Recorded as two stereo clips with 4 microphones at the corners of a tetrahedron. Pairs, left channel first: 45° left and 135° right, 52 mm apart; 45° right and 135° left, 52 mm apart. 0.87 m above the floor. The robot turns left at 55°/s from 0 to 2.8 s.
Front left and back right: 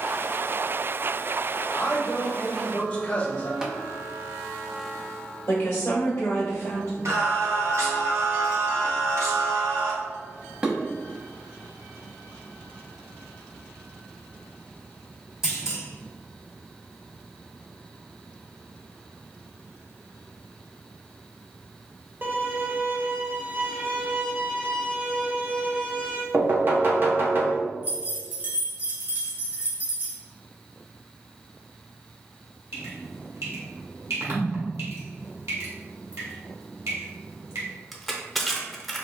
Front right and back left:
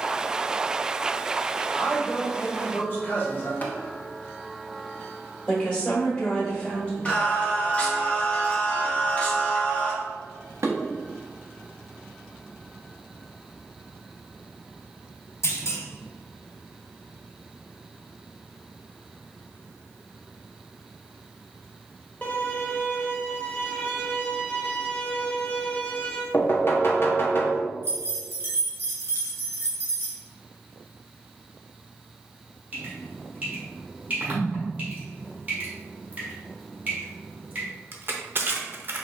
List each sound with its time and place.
1.7 s a man speaking: 45° left, 1.2 m; by 3.5 s 15° right, 1.2 m
3.6 s tapping: 65° right, 0.6 m
5.5 s a woman speaking: 20° left, 1.2 m
7.0 s singing: 110° right, 0.9 m
10.6 s dishes clattering: 155° left, 0.9 m
15.4 s a clunk: 55° right, 1.6 m
22.2 s a violin: 95° right, 0.8 m
26.3 s knocking: 85° right, 0.7 m
27.8 s keys jangling: 175° left, 1.6 m
32.7 s dripping: 165° right, 1.6 m
37.9 s crushing: 130° left, 0.5 m